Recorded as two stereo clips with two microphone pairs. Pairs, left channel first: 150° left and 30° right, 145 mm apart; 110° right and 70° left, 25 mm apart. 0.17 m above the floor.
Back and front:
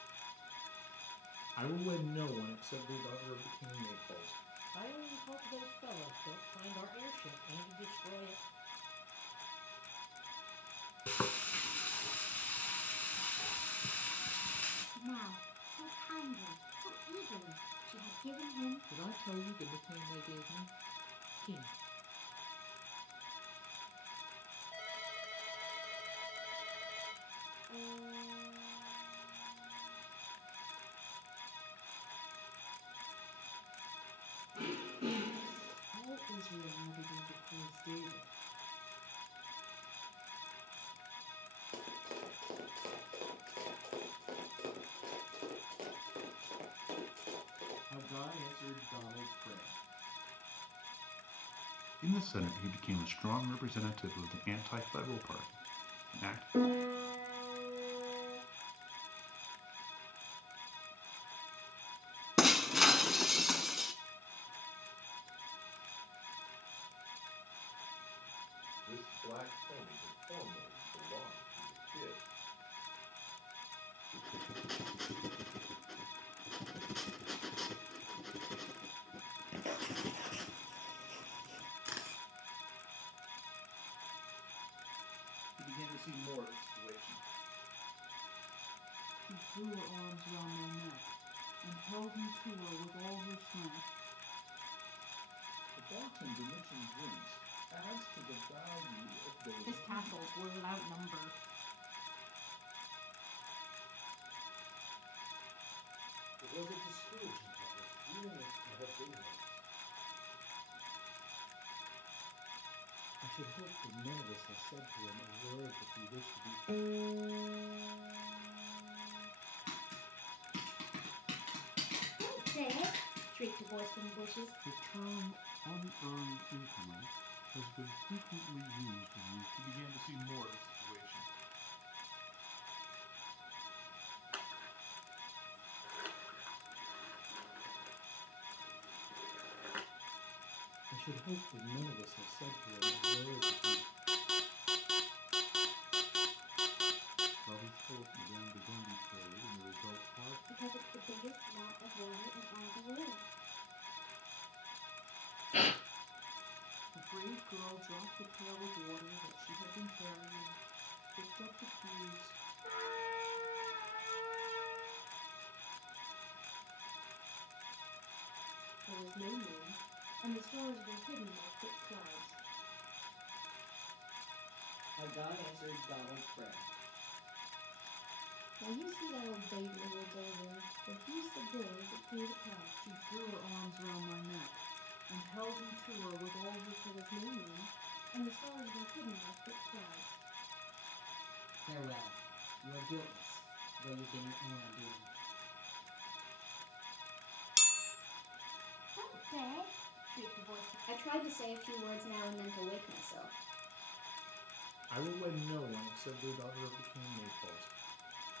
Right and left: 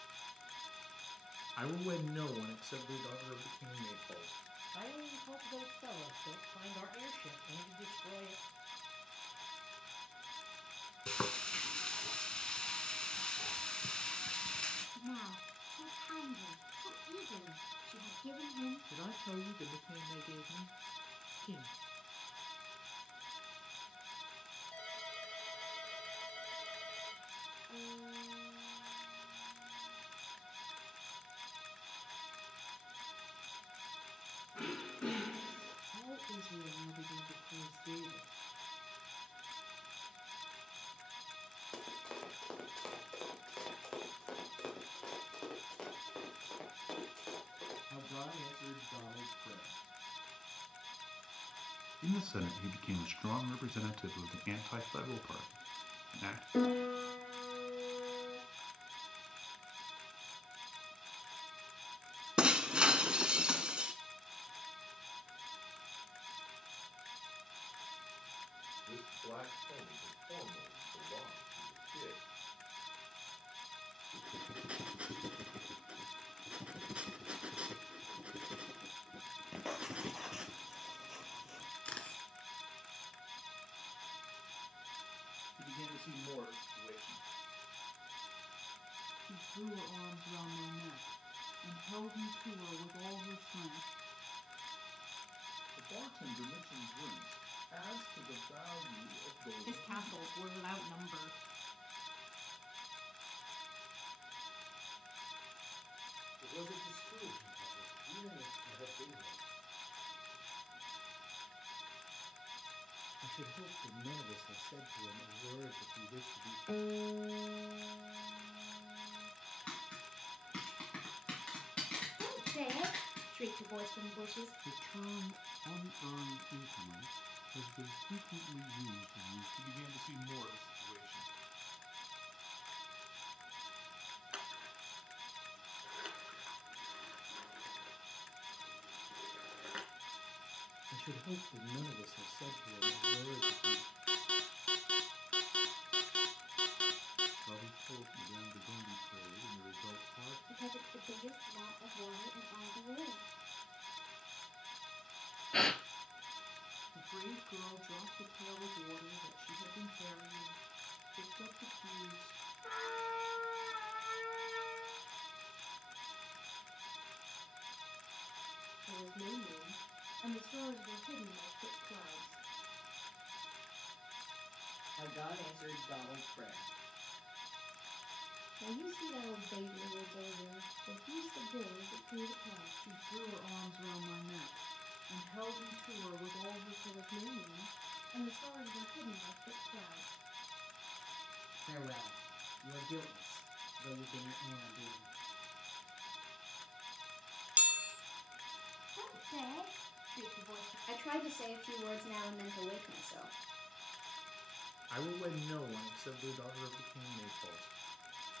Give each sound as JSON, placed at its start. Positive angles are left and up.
{"t": 1.6, "sound": "a man speaking", "azimuth_deg": 155, "distance_m": 1.9}
{"t": 4.7, "sound": "a man speaking", "azimuth_deg": -165, "distance_m": 3.0}
{"t": 11.1, "sound": "frying", "azimuth_deg": -135, "distance_m": 1.3}
{"t": 14.9, "sound": "a woman speaking", "azimuth_deg": -135, "distance_m": 1.8}
{"t": 18.9, "sound": "a woman speaking", "azimuth_deg": -165, "distance_m": 1.6}
{"t": 24.7, "sound": "a ringtone", "azimuth_deg": -135, "distance_m": 4.5}
{"t": 27.7, "sound": "a guitar", "azimuth_deg": -60, "distance_m": 10.0}
{"t": 34.5, "sound": "throat clearing", "azimuth_deg": -75, "distance_m": 7.0}
{"t": 35.9, "sound": "a woman speaking", "azimuth_deg": 135, "distance_m": 4.5}
{"t": 41.7, "sound": "running footsteps", "azimuth_deg": -50, "distance_m": 3.5}
{"t": 47.9, "sound": "a man speaking", "azimuth_deg": -105, "distance_m": 1.8}
{"t": 52.0, "sound": "a man speaking", "azimuth_deg": 70, "distance_m": 1.1}
{"t": 56.5, "sound": "a piano", "azimuth_deg": -85, "distance_m": 3.0}
{"t": 62.4, "sound": "breaking glass", "azimuth_deg": 55, "distance_m": 1.0}
{"t": 68.9, "sound": "a man speaking", "azimuth_deg": -105, "distance_m": 6.0}
{"t": 74.1, "sound": "breathing", "azimuth_deg": 60, "distance_m": 1.4}
{"t": 79.5, "sound": "writing", "azimuth_deg": -5, "distance_m": 1.2}
{"t": 81.8, "sound": "a camera shutter", "azimuth_deg": -100, "distance_m": 1.9}
{"t": 85.6, "sound": "a man speaking", "azimuth_deg": -105, "distance_m": 4.0}
{"t": 89.2, "sound": "a woman speaking", "azimuth_deg": 130, "distance_m": 1.4}
{"t": 95.8, "sound": "a man speaking", "azimuth_deg": -15, "distance_m": 5.5}
{"t": 99.7, "sound": "a woman speaking", "azimuth_deg": 15, "distance_m": 1.4}
{"t": 106.4, "sound": "a man speaking", "azimuth_deg": -55, "distance_m": 8.5}
{"t": 113.2, "sound": "a man speaking", "azimuth_deg": 130, "distance_m": 2.5}
{"t": 116.7, "sound": "a guitar", "azimuth_deg": -50, "distance_m": 0.6}
{"t": 119.7, "sound": "tapping", "azimuth_deg": -60, "distance_m": 8.5}
{"t": 122.2, "sound": "a woman speaking", "azimuth_deg": 135, "distance_m": 3.0}
{"t": 124.7, "sound": "a man speaking", "azimuth_deg": -160, "distance_m": 1.0}
{"t": 129.6, "sound": "a man speaking", "azimuth_deg": 15, "distance_m": 1.5}
{"t": 134.3, "sound": "scissors", "azimuth_deg": 45, "distance_m": 1.5}
{"t": 140.9, "sound": "a man speaking", "azimuth_deg": 180, "distance_m": 2.5}
{"t": 142.8, "sound": "an alarm", "azimuth_deg": -115, "distance_m": 1.6}
{"t": 147.5, "sound": "a man speaking", "azimuth_deg": -75, "distance_m": 1.6}
{"t": 150.5, "sound": "a woman speaking", "azimuth_deg": 165, "distance_m": 3.5}
{"t": 155.5, "sound": "a gasp", "azimuth_deg": -175, "distance_m": 0.8}
{"t": 156.9, "sound": "a woman speaking", "azimuth_deg": -80, "distance_m": 1.6}
{"t": 162.6, "sound": "a trumpet", "azimuth_deg": -45, "distance_m": 6.5}
{"t": 168.9, "sound": "a woman speaking", "azimuth_deg": -75, "distance_m": 7.0}
{"t": 175.0, "sound": "a man speaking", "azimuth_deg": -60, "distance_m": 8.5}
{"t": 178.6, "sound": "a woman speaking", "azimuth_deg": -155, "distance_m": 4.5}
{"t": 182.8, "sound": "a woman speaking", "azimuth_deg": 80, "distance_m": 2.0}
{"t": 186.8, "sound": "a woman speaking", "azimuth_deg": -175, "distance_m": 5.5}
{"t": 191.7, "sound": "a man speaking", "azimuth_deg": -35, "distance_m": 2.0}
{"t": 197.6, "sound": "a chime", "azimuth_deg": 55, "distance_m": 0.9}
{"t": 198.9, "sound": "a woman speaking", "azimuth_deg": 10, "distance_m": 1.7}
{"t": 200.9, "sound": "a woman speaking", "azimuth_deg": -165, "distance_m": 3.5}
{"t": 204.9, "sound": "a man speaking", "azimuth_deg": -5, "distance_m": 2.0}